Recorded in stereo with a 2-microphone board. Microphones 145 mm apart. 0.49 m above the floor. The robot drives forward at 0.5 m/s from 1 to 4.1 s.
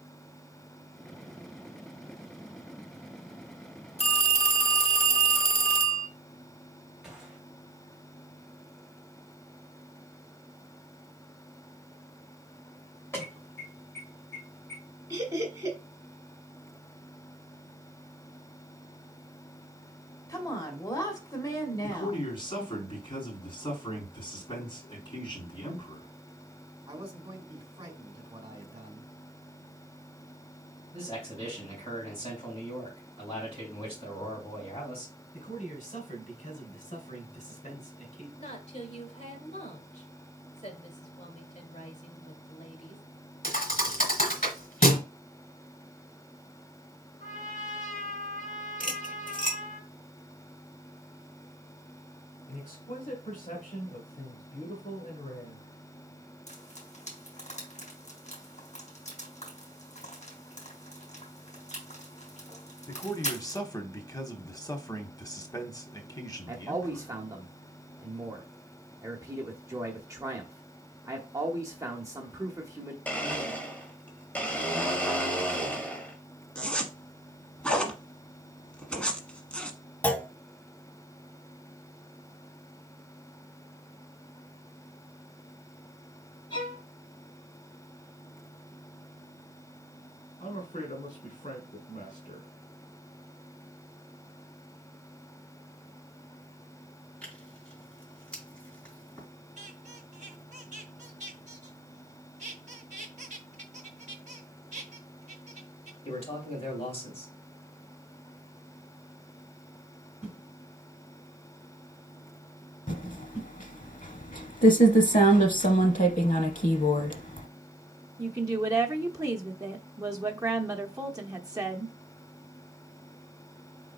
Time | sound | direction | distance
4.0 | a phone ringing | 45° left (ahead or behind) | 0.8 m
7.0 | a gunshot | 5° right (ahead or behind) | 2.5 m
13.1 | an alarm | 15° left (ahead or behind) | 2.5 m
15.1 | laughter | 25° right (ahead or behind) | 1.2 m
20.3 | a woman speaking | 25° left (ahead or behind) | 1.3 m
21.8 | a man speaking | 35° left (ahead or behind) | 4 m
26.9 | a man speaking | 30° right (ahead or behind) | 1.6 m
30.9 | a man speaking | 40° left (ahead or behind) | 3.5 m
35.3 | a man speaking | 60° left (ahead or behind) | 2 m
38.4 | a woman speaking | 50° left (ahead or behind) | 1.6 m
43.4 | a thud | 80° left | 1.5 m
47.2 | a trumpet | 65° left (ahead or behind) | 2.5 m
48.8 | cutlery clinking | 65° left (ahead or behind) | 0.9 m
52.5 | a man speaking | 60° left (ahead or behind) | 1.4 m
56.5 | frying | 55° left (ahead or behind) | 3 m
62.9 | a man speaking | 25° left (ahead or behind) | 0.8 m
66.5 | a man speaking | 20° right (ahead or behind) | 0.9 m
73.0 | a blender | 10° left (ahead or behind) | 1.3 m
76.5 | a zipper | 10° left (ahead or behind) | 1.0 m
80.0 | a clunk | 10° left (ahead or behind) | 0.6 m
86.5 | a violin | 35° left (ahead or behind) | 2.5 m
90.4 | a man speaking | 55° left (ahead or behind) | 1.3 m
97.2 | tearing paper | 10° left (ahead or behind) | 3 m
99.6 | a squeak | 55° right (ahead or behind) | 0.9 m
106.0 | a man speaking | 45° left (ahead or behind) | 3 m
110.2 | a whoosh | 15° right (ahead or behind) | 1.8 m
112.9 | typing on a keyboard | 65° left (ahead or behind) | 0.7 m
118.2 | a woman speaking | 25° right (ahead or behind) | 0.8 m